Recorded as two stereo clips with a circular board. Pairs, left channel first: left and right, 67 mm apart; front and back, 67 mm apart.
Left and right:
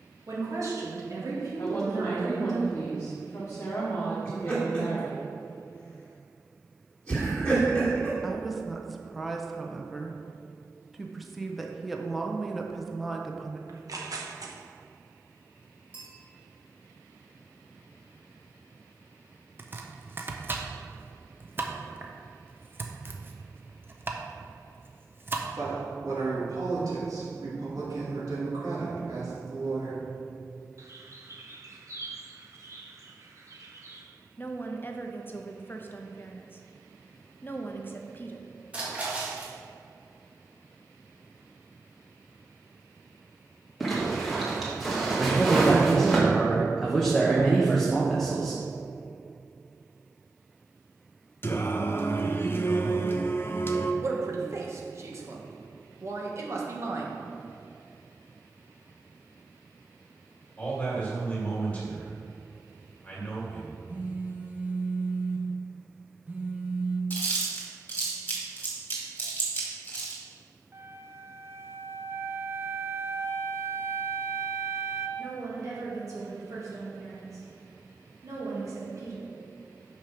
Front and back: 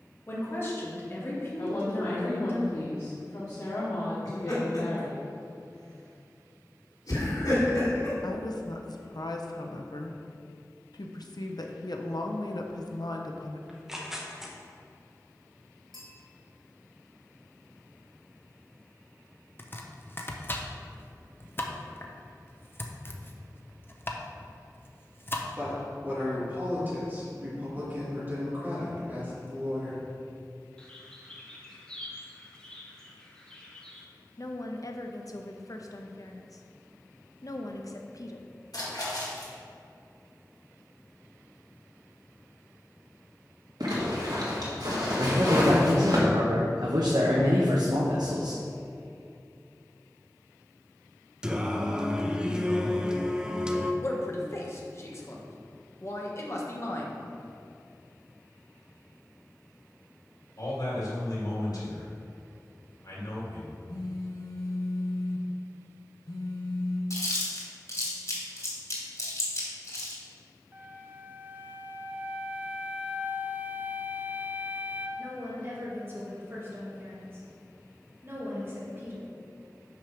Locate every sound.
0.3 s a woman speaking: 50° right, 2 m
1.6 s a woman speaking: 40° left, 1.2 m
4.2 s laughter: 20° left, 2.5 m
8.2 s a woman speaking: straight ahead, 0.7 m
13.7 s tearing paper: 95° right, 1.0 m
15.9 s a bell: 155° right, 2.5 m
19.6 s chopping: 45° right, 0.7 m
25.6 s a woman speaking: 115° right, 2.5 m
30.8 s a bird: 70° right, 1.1 m
34.4 s a woman speaking: 30° left, 0.8 m
38.7 s a splash: 20° right, 1.9 m
43.8 s a zipper: straight behind, 1.9 m
45.2 s a man speaking: 175° left, 0.9 m
51.4 s singing: 110° left, 0.6 m
54.0 s a man speaking: 45° right, 1.3 m
60.6 s a man speaking: 20° left, 3 m
63.9 s a phone buzzing: 20° right, 0.9 m
67.1 s chewing: 30° left, 2.5 m
70.7 s a flute: 125° right, 0.6 m
75.2 s a woman speaking: 125° right, 2.5 m